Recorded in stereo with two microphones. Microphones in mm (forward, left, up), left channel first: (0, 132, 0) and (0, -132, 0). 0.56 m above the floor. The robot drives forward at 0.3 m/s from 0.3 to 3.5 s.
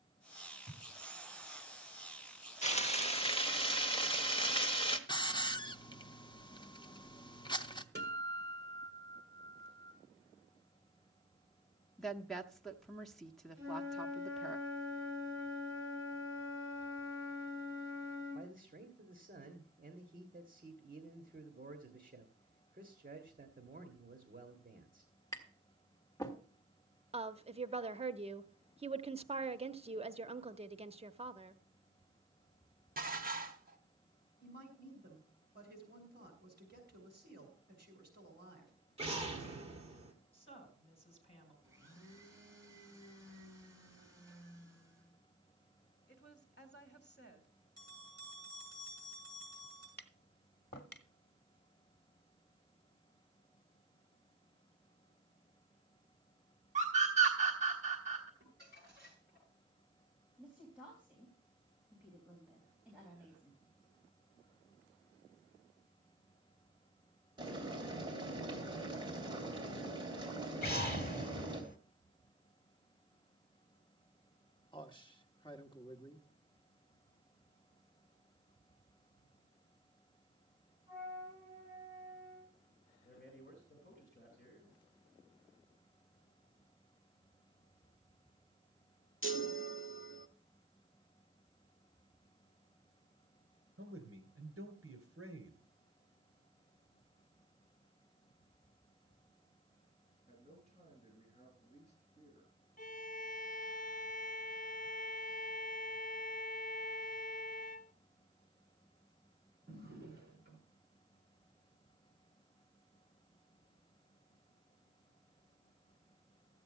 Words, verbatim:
Then Beth slipped from her seat to the flat top of the parapet. By the strength of the sun and the heat that seeped even through the boards of the ship, Chris judged that the morning was well advanced. Of, if your brother heard you, he would conspire against you as your uncle did against your father. He might need them, but his one thought was to get to Lucille if she were still alive. So, Missus Pamela. It was as I have said. Mister Darcy? Repeated Elizabeth in utter amazement. Hush, cried Uncle Wiggily. There may be worse than the poacher's trap here. Come with me, and don't be afraid. At no time did we have the least fear.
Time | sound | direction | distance
0.7 | a thud | 25° left (ahead or behind) | 10 m
2.6 | frying | 25° left (ahead or behind) | 0.8 m
5.1 | a hiss | 15° left (ahead or behind) | 0.6 m
8.0 | a guitar | 45° right (ahead or behind) | 1.9 m
12.0 | a woman speaking | centre (ahead or behind) | 0.9 m
13.6 | a flute | 10° right (ahead or behind) | 5 m
18.4 | a man speaking | 35° right (ahead or behind) | 1.4 m
25.3 | tapping | 10° left (ahead or behind) | 1.6 m
27.1 | a woman speaking | 25° right (ahead or behind) | 0.6 m
33.0 | dishes clattering | 35° right (ahead or behind) | 1.0 m
34.4 | a woman speaking | 40° right (ahead or behind) | 5 m
39.0 | an explosion | 25° right (ahead or behind) | 2 m
40.3 | a woman speaking | 25° left (ahead or behind) | 4.5 m
41.6 | a blender | 10° right (ahead or behind) | 2.5 m
46.1 | a woman speaking | 45° left (ahead or behind) | 1.8 m
47.8 | a bell | 60° right (ahead or behind) | 6 m
50.0 | tapping | 40° left (ahead or behind) | 0.9 m
56.8 | a scream | 30° right (ahead or behind) | 1.2 m
58.4 | crumpling | 40° right (ahead or behind) | 6.5 m
60.4 | a woman speaking | 5° right (ahead or behind) | 3 m
67.4 | boiling | 20° right (ahead or behind) | 3.5 m
70.6 | an explosion | 40° left (ahead or behind) | 0.8 m
74.7 | a man speaking | 20° left (ahead or behind) | 1.3 m
80.9 | a flute | 5° right (ahead or behind) | 8.5 m
83.0 | a man speaking | 35° left (ahead or behind) | 3 m
89.2 | a chime | 55° left (ahead or behind) | 0.9 m
93.8 | a man speaking | 60° right (ahead or behind) | 3 m
100.3 | a man speaking | 25° left (ahead or behind) | 7.5 m
102.8 | a violin | 30° left (ahead or behind) | 0.6 m
109.7 | a drawer | 40° right (ahead or behind) | 4 m